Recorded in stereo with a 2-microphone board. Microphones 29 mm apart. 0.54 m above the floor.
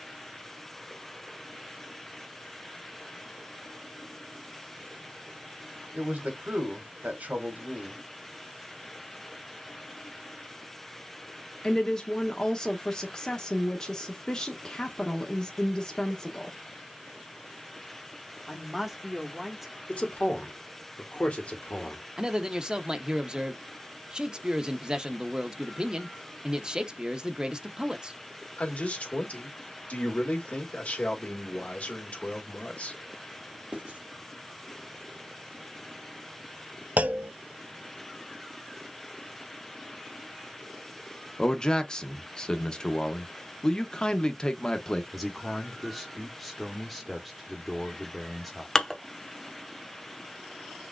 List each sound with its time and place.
6.0 s a man speaking: 55° right (ahead or behind), 1.7 m
11.6 s a woman speaking: 25° left (ahead or behind), 0.8 m
18.5 s a man speaking: 5° right (ahead or behind), 1.2 m
19.9 s a man speaking: 45° left (ahead or behind), 1.6 m
22.2 s a man speaking: 25° right (ahead or behind), 0.7 m
28.6 s a man speaking: 50° left (ahead or behind), 1.8 m
33.7 s writing: 45° right (ahead or behind), 1.7 m
37.0 s a clunk: 55° right (ahead or behind), 0.5 m
41.4 s a man speaking: 25° left (ahead or behind), 0.8 m
45.1 s a man speaking: 5° right (ahead or behind), 1.2 m
48.8 s dishes clattering: 15° left (ahead or behind), 0.8 m